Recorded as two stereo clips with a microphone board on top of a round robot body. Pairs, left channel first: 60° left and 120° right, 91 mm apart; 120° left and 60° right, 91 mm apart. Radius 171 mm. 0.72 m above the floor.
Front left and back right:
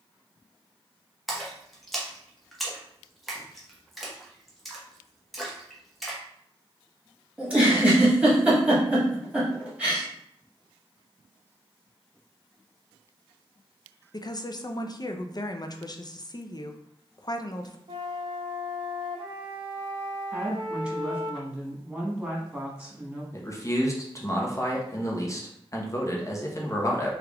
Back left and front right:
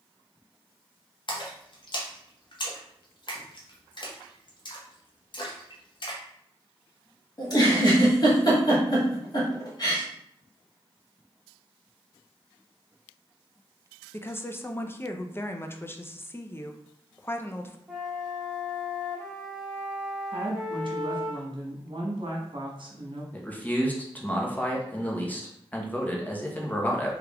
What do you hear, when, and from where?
1.3 s a splash: 150° left, 1.1 m
7.4 s a giggle: 165° left, 1.9 m
14.1 s a woman speaking: 65° left, 0.6 m
17.9 s a flute: 150° right, 0.9 m
20.3 s a woman speaking: 45° right, 1.3 m
23.3 s a man speaking: 60° left, 1.1 m